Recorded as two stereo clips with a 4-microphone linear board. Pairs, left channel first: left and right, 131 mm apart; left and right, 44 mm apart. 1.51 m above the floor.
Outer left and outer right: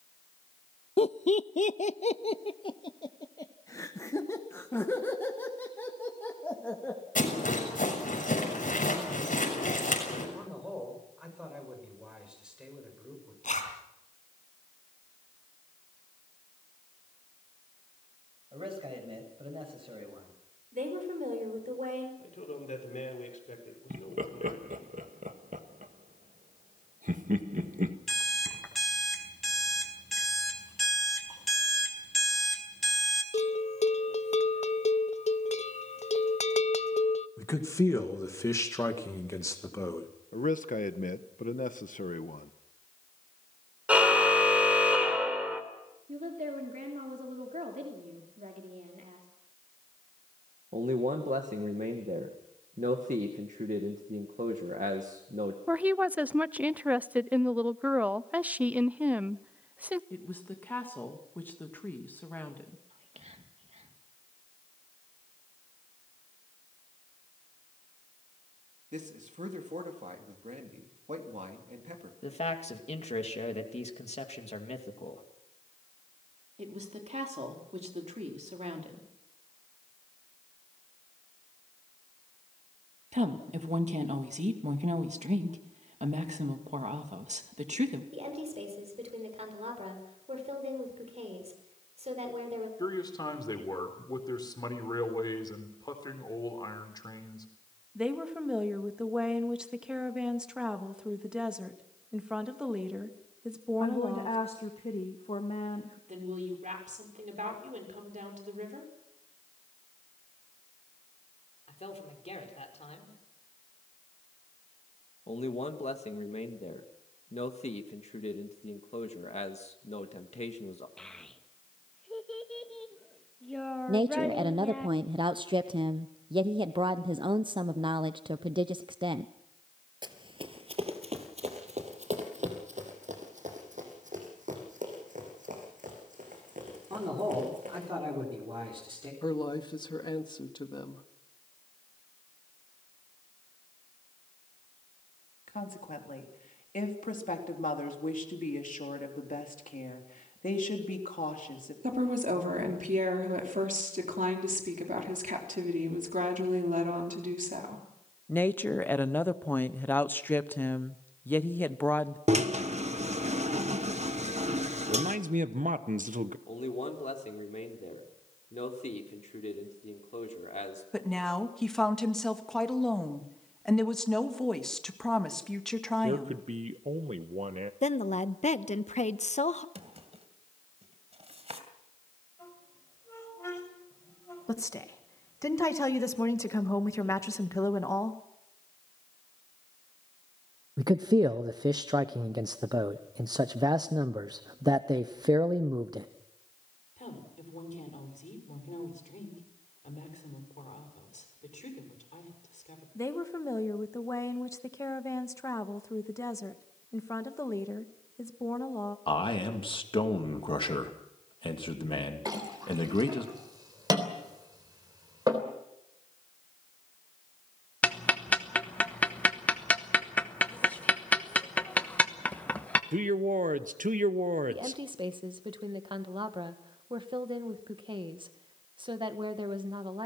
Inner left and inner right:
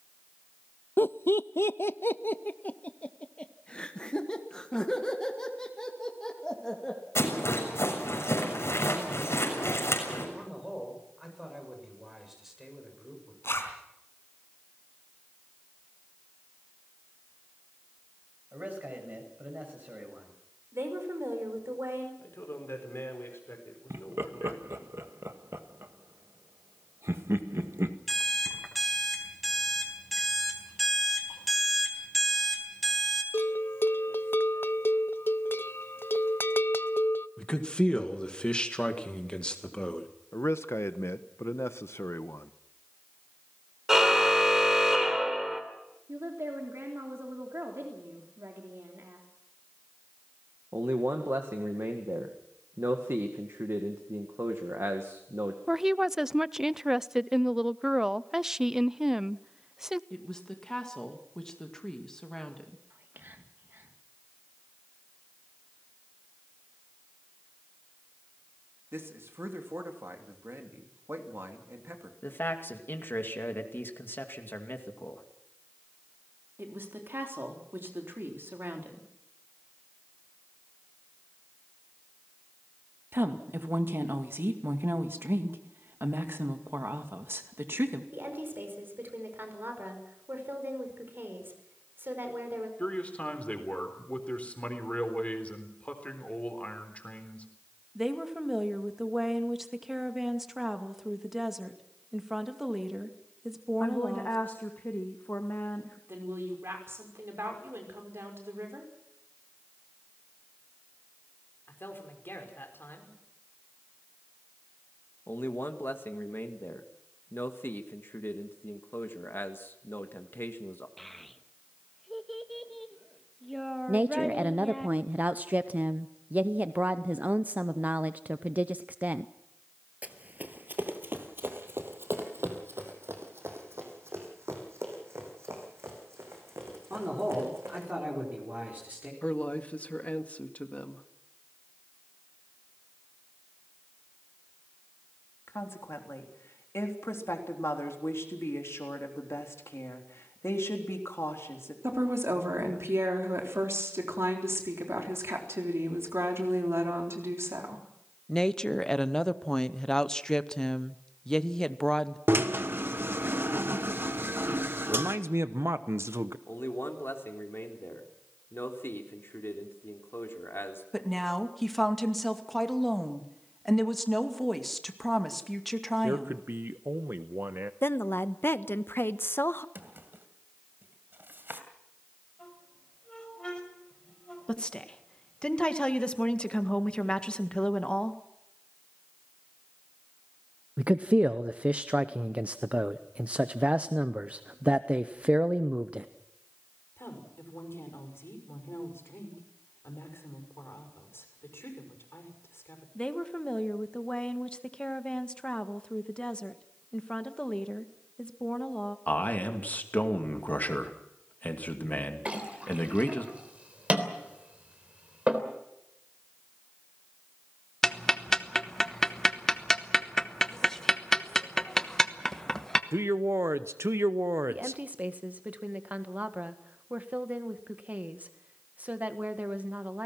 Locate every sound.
1.0 s laughter: 50° left (ahead or behind), 0.6 m; by 7.0 s 10° left (ahead or behind), 3 m
7.2 s a rattle: 85° left, 6.5 m
10.3 s a man speaking: 5° right (ahead or behind), 7.5 m
13.4 s a zipper: 70° left (ahead or behind), 4 m
18.5 s a man speaking: 40° right (ahead or behind), 6.5 m
20.7 s a woman speaking: 80° right, 5 m
22.2 s a man speaking: 70° left (ahead or behind), 5 m
23.9 s laughter: 80° right, 1.6 m
28.1 s an alarm clock: centre (ahead or behind), 4.5 m
33.3 s a bell: 60° left (ahead or behind), 0.5 m
37.4 s a man speaking: 25° left (ahead or behind), 1.9 m
40.3 s a man speaking: 80° left, 1.2 m
43.9 s a car horn: 10° right (ahead or behind), 2.5 m
46.1 s a woman speaking: 75° right (ahead or behind), 3 m
50.7 s a man speaking: 75° right (ahead or behind), 1.9 m
55.7 s a woman speaking: 10° right (ahead or behind), 0.5 m
60.1 s a woman speaking: 15° left (ahead or behind), 2.0 m
62.9 s whispering: 55° right (ahead or behind), 2.5 m
68.9 s a man speaking: 65° right (ahead or behind), 3 m
72.2 s a man speaking: 55° left (ahead or behind), 2.5 m
76.6 s a woman speaking: 60° right (ahead or behind), 4 m
83.1 s a woman speaking: 60° right (ahead or behind), 2 m
88.1 s a woman speaking: 55° right (ahead or behind), 5 m
92.8 s a man speaking: 30° left (ahead or behind), 4 m
98.0 s a woman speaking: 5° right (ahead or behind), 2 m
103.8 s a woman speaking: 50° left (ahead or behind), 1.5 m
106.1 s a woman speaking: 70° right (ahead or behind), 6 m
111.7 s a man speaking: 55° left (ahead or behind), 5.5 m
115.3 s a man speaking: 55° left (ahead or behind), 1.7 m
121.0 s a child speaking: 5° left (ahead or behind), 1.7 m
123.9 s a woman speaking: 40° right (ahead or behind), 0.6 m
130.0 s running footsteps: 35° right (ahead or behind), 1.8 m; by 137.8 s 80° right, 7 m
136.9 s a man speaking: 40° right (ahead or behind), 5 m
139.2 s a woman speaking: 35° left (ahead or behind), 1.9 m
145.5 s a woman speaking: 80° left, 3.5 m
151.8 s a woman speaking: 80° right, 3.5 m
158.3 s a woman speaking: 15° left (ahead or behind), 0.8 m
162.3 s a drill: 60° right (ahead or behind), 1.3 m
164.9 s a man speaking: 80° right, 1.1 m
166.5 s a man speaking: 65° left (ahead or behind), 3.5 m
170.9 s a woman speaking: 5° left (ahead or behind), 2 m
176.0 s a man speaking: 60° right (ahead or behind), 0.8 m
177.8 s a woman speaking: 60° left (ahead or behind), 0.8 m
179.8 s a drawer: 50° right (ahead or behind), 2.5 m
182.4 s a squeak: 20° left (ahead or behind), 5.5 m
184.5 s a woman speaking: 25° left (ahead or behind), 1.7 m
190.8 s a man speaking: 30° right (ahead or behind), 0.6 m
197.0 s a woman speaking: 65° left (ahead or behind), 6 m
202.9 s a woman speaking: 25° left (ahead or behind), 1.5 m
209.1 s a man speaking: 40° left (ahead or behind), 2.5 m
212.2 s a clink: 30° right (ahead or behind), 3.5 m
217.8 s ticking: 10° left (ahead or behind), 1.2 m
222.9 s a man speaking: 85° right, 1.0 m
224.5 s a woman speaking: 40° right (ahead or behind), 1.7 m